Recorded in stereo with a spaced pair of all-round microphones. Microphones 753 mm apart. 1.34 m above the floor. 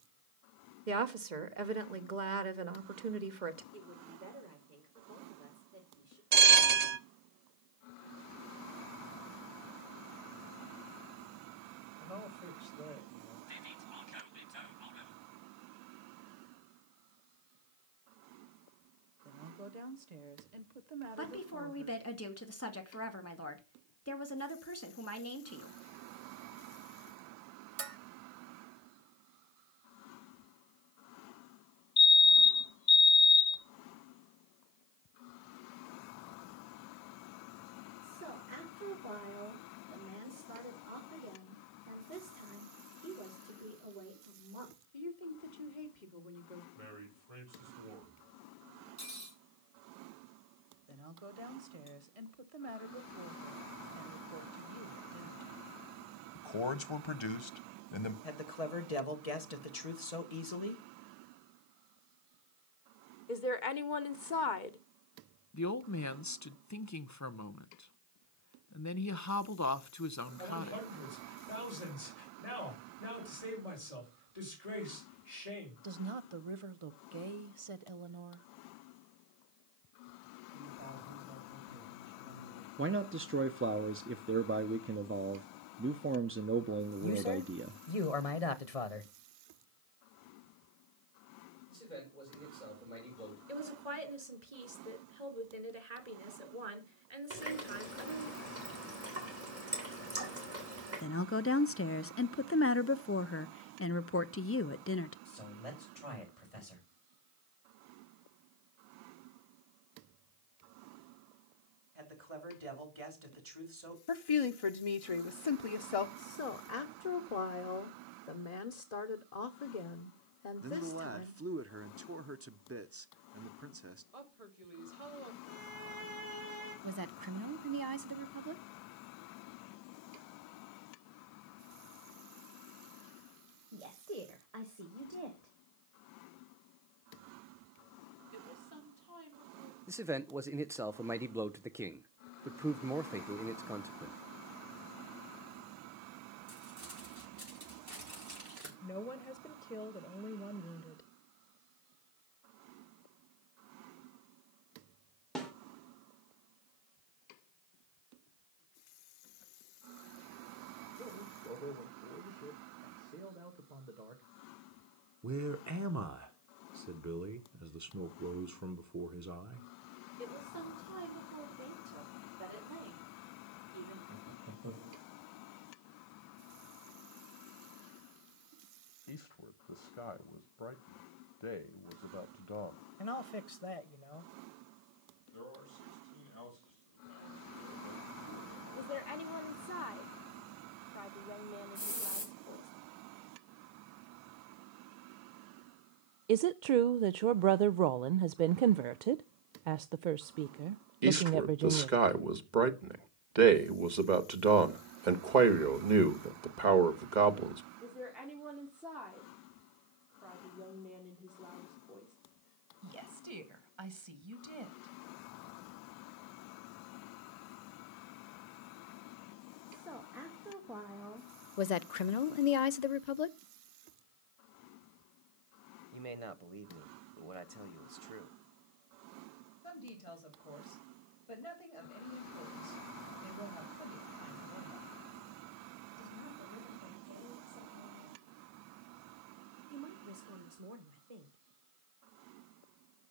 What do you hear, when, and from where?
0.9 s a woman speaking: 70° right (ahead or behind), 1.5 m
3.7 s a woman speaking: 75° right (ahead or behind), 4.5 m
6.3 s a bell: 55° right (ahead or behind), 0.8 m
12.0 s a man speaking: 50° right (ahead or behind), 2.5 m
13.5 s whispering: 35° right (ahead or behind), 1.5 m
19.2 s a woman speaking: 60° right (ahead or behind), 1.2 m
21.2 s a woman speaking: 20° left (ahead or behind), 2 m
27.8 s dishes clattering: 50° right (ahead or behind), 0.8 m
32.0 s a fire alarm: 45° left (ahead or behind), 1.3 m
38.0 s a woman speaking: 70° right (ahead or behind), 4 m
44.9 s a woman speaking: 70° left (ahead or behind), 2 m
46.8 s a man speaking: 50° right (ahead or behind), 4 m
49.0 s cutlery clinking: 10° left (ahead or behind), 5.5 m
50.9 s a woman speaking: 50° right (ahead or behind), 1.4 m
56.4 s a man speaking: 40° left (ahead or behind), 0.9 m
58.2 s a man speaking: 50° left (ahead or behind), 1.5 m
63.3 s a woman speaking: 80° left, 1.2 m
65.5 s a woman speaking: 25° left (ahead or behind), 0.8 m
70.4 s a man speaking: 55° left (ahead or behind), 5 m
75.8 s a woman speaking: 45° right (ahead or behind), 0.8 m
80.5 s a man speaking: 65° right (ahead or behind), 6.5 m
82.8 s a man speaking: 20° right (ahead or behind), 0.5 m
87.0 s a man speaking: 50° left (ahead or behind), 1.0 m
91.7 s a man speaking: 75° left (ahead or behind), 4.5 m
93.5 s a woman speaking: 60° right (ahead or behind), 3.5 m
97.3 s a running tap: 75° right (ahead or behind), 3.5 m
101.0 s a woman speaking: 20° left (ahead or behind), 0.5 m
105.2 s a man speaking: 50° left (ahead or behind), 5.5 m
112.0 s a man speaking: 65° right (ahead or behind), 3.5 m
114.1 s a woman speaking: 50° left (ahead or behind), 0.8 m
116.2 s a woman speaking: 60° left (ahead or behind), 1.0 m
120.6 s a man speaking: 20° right (ahead or behind), 0.7 m
124.1 s a woman speaking: 50° right (ahead or behind), 3 m
125.5 s a violin: 40° right (ahead or behind), 3.5 m
126.8 s a woman speaking: 30° right (ahead or behind), 0.7 m
133.7 s a woman speaking: 50° right (ahead or behind), 1.6 m
138.3 s a woman speaking: 30° right (ahead or behind), 4.5 m
139.9 s a man speaking: 5° right (ahead or behind), 0.5 m
146.5 s crumpling: 45° right (ahead or behind), 5 m
148.8 s a woman speaking: 5° left (ahead or behind), 0.8 m
155.3 s a snare drum: centre (ahead or behind), 3 m
161.0 s a man speaking: 65° right (ahead or behind), 1.6 m
165.2 s a man speaking: 25° right (ahead or behind), 0.8 m
170.2 s a woman speaking: 80° right, 4 m
174.1 s laughter: 25° right (ahead or behind), 1.4 m
179.1 s a man speaking: 45° left (ahead or behind), 0.9 m
183.0 s a man speaking: 45° left (ahead or behind), 1.2 m
185.3 s a man speaking: 25° left (ahead or behind), 6 m
188.8 s a woman speaking: 90° left, 1.2 m
191.8 s a hiss: 35° left (ahead or behind), 5 m
196.3 s a woman speaking: 80° right, 0.6 m
201.0 s a man speaking: 70° right (ahead or behind), 1.4 m
207.8 s a woman speaking: centre (ahead or behind), 3.5 m
212.8 s a woman speaking: 35° right (ahead or behind), 1.4 m
219.7 s a woman speaking: 5° right (ahead or behind), 1.7 m
221.6 s a woman speaking: 65° left (ahead or behind), 0.6 m
225.9 s a man speaking: 45° right (ahead or behind), 1.1 m
229.6 s a woman speaking: 45° left (ahead or behind), 2.5 m
236.0 s a woman speaking: 30° left (ahead or behind), 6.5 m
239.7 s a woman speaking: 50° right (ahead or behind), 1.6 m